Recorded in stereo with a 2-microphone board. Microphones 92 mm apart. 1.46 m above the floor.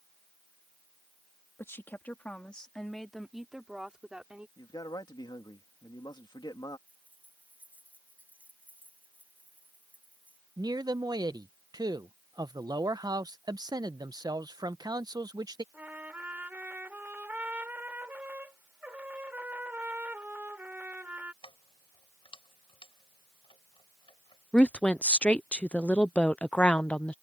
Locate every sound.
1.6 s a woman speaking: 30° left (ahead or behind); by 4.5 s 10° right (ahead or behind)
4.6 s a man speaking: 55° left (ahead or behind)
6.9 s keys jangling: 15° right (ahead or behind)
10.6 s a man speaking: 45° right (ahead or behind)
15.7 s a trumpet: 15° right (ahead or behind)
21.4 s keys jangling: 75° left (ahead or behind)
24.5 s a woman speaking: 15° left (ahead or behind)